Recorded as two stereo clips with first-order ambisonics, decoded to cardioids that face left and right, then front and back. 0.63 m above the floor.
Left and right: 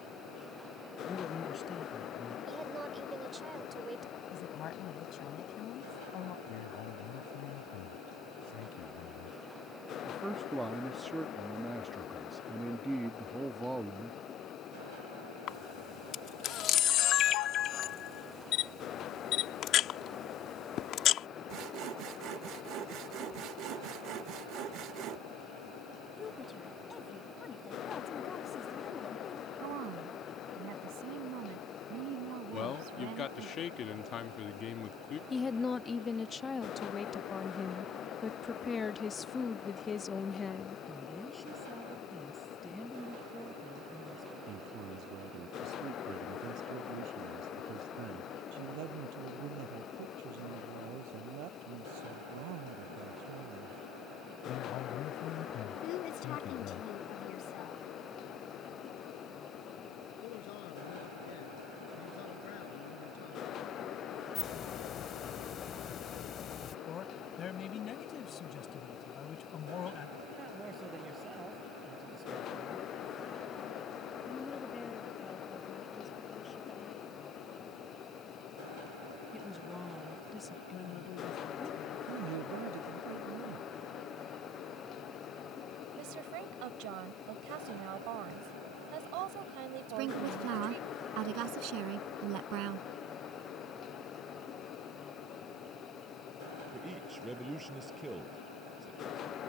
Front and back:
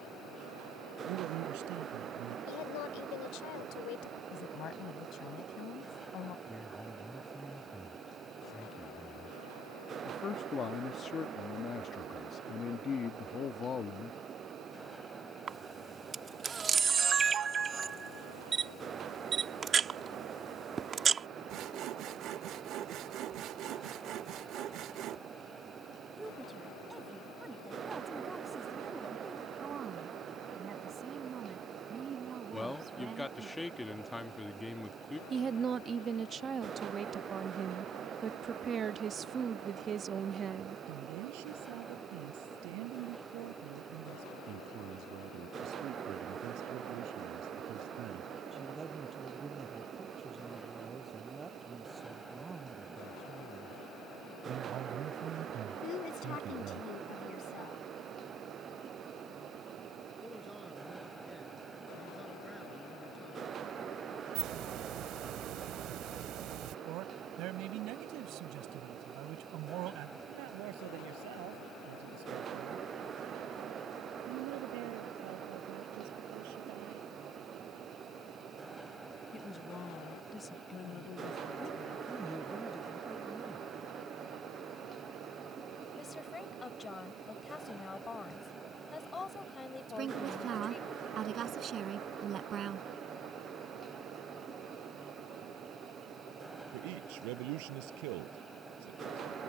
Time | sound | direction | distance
1.1 | a man speaking | 160° left | ?
2.5 | a woman speaking | 15° right | ?
4.3 | a woman speaking | 45° left | ?
6.5 | a man speaking | 90° left | ?
10.1 | a man speaking | 10° right | ?
15.5 | a camera shutter | 120° left | ?
21.5 | sawing | 135° right | ?
26.2 | a woman speaking | 100° left | ?
29.6 | a woman speaking | 115° right | ?
32.5 | a man speaking | 75° left | ?
35.3 | a woman speaking | 140° left | ?
40.9 | a woman speaking | 175° left | ?
44.5 | a man speaking | 135° right | ?
48.5 | a woman speaking | 105° right | ?
54.5 | a man speaking | 130° left | ?
55.8 | a woman speaking | 50° left | ?
60.2 | a man speaking | 85° left | ?
64.3 | a hiss | 145° left | ?
66.8 | a man speaking | 145° left | ?
70.3 | a man speaking | 165° right | ?
74.3 | a woman speaking | 160° left | ?
79.3 | a woman speaking | 40° left | ?
80.7 | a woman speaking | 50° left | ?
82.1 | a man speaking | 95° right | ?
86.0 | a woman speaking | 75° right | ?
89.9 | a woman speaking | 120° right | ?
96.7 | a man speaking | 175° right | ?